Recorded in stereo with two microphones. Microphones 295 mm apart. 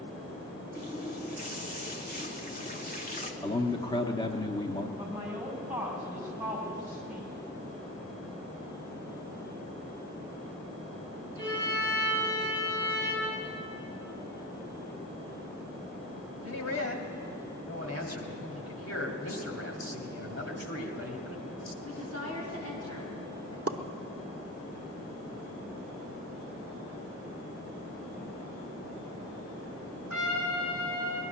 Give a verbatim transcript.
Along the crowded avenue we march. But my own thoughts is slow to speak. Any Red? No one answered. You could hear Mister Red singing in another tree, but he couldn't. We desire to enter.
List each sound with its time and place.
0.8 s a running tap: 30° left (ahead or behind), 1.1 m
3.4 s a man speaking: 15° left (ahead or behind), 0.7 m
5.0 s a woman speaking: 5° right (ahead or behind), 5 m
11.4 s a violin: 15° left (ahead or behind), 7.5 m
16.4 s a man speaking: 50° left (ahead or behind), 1.9 m
21.8 s a woman speaking: 60° left (ahead or behind), 4.5 m
23.7 s a pop: 50° right (ahead or behind), 0.8 m
30.1 s a trumpet: 70° left (ahead or behind), 3 m